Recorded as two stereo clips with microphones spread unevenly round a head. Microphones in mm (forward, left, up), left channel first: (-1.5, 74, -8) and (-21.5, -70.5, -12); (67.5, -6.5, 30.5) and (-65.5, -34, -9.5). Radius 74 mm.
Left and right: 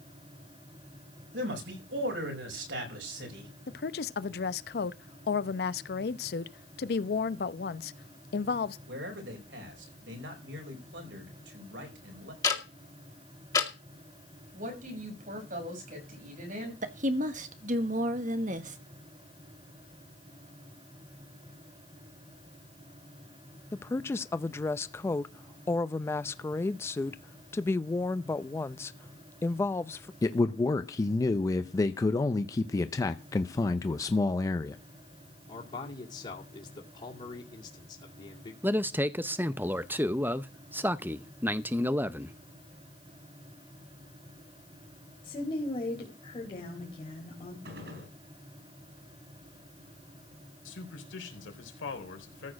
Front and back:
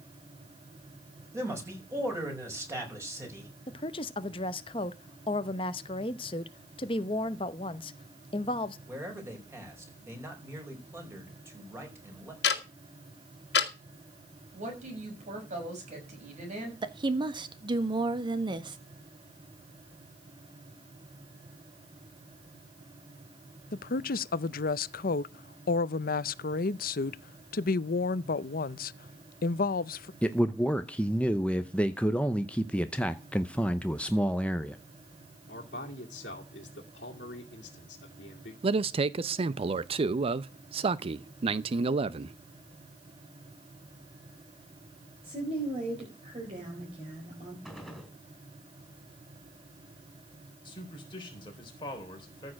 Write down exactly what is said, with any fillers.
There must be order in an established city. The purchase of a dress coat or of a masquerade suit to be worn but once involves... Wherever they pass, they not merely plundered to right and left. What do you poor fellows get to eat it in? But he must do more than this. The purchase of a dress coat or of a masquerade suit to be worn but once involves... It would work, he knew, if they could only keep the attack confined to a small area. Our body itself is the palmary instance of the ambiguity. Let us take a sample or two of Saki, nineteen eleven. Sydney laid her down again on superstitions of his followers affect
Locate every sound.
1.3 s a man speaking: 100° right, 5.5 m
3.7 s a woman speaking: 75° left, 0.8 m
8.9 s a man speaking: 100° right, 5 m
12.4 s ticking: 15° left, 1.9 m
14.5 s a woman speaking: 130° right, 6.5 m
16.8 s a woman speaking: 125° right, 1.5 m
23.7 s a woman speaking: 10° left, 0.6 m
30.2 s a man speaking: 120° left, 0.7 m
35.5 s a man speaking: 30° left, 2.5 m
38.6 s a man speaking: 170° right, 0.6 m
45.2 s a woman speaking: 140° left, 4.5 m
47.6 s a gunshot: 80° right, 5 m
50.6 s a man speaking: 75° left, 3.5 m